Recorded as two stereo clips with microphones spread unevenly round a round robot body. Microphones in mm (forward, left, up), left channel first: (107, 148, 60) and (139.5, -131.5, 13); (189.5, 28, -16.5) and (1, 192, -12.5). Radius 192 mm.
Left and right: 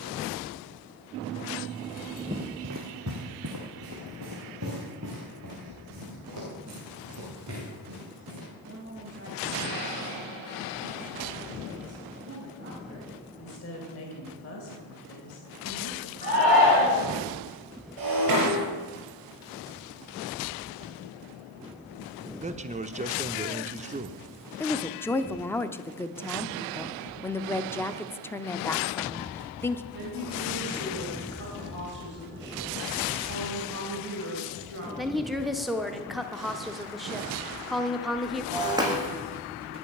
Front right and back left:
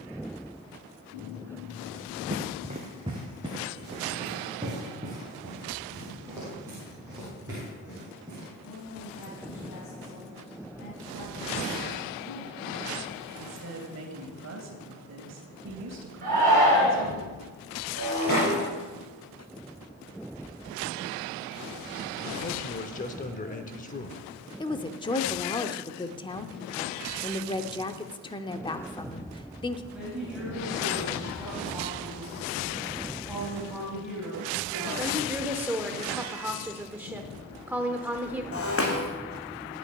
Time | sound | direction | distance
2.3 | running footsteps | 160° right | 0.7 m
8.7 | a woman speaking | 40° right | 3 m
13.4 | a woman speaking | 150° left | 2.5 m
16.2 | a shout | 150° right | 5 m
18.0 | breaking glass | 105° right | 6.5 m
22.4 | a man speaking | 70° right | 0.8 m
24.6 | a woman speaking | straight ahead | 0.8 m
29.9 | a woman speaking | 135° right | 2.5 m
35.0 | a woman speaking | 145° right | 0.7 m
38.5 | breaking glass | 5° right | 3 m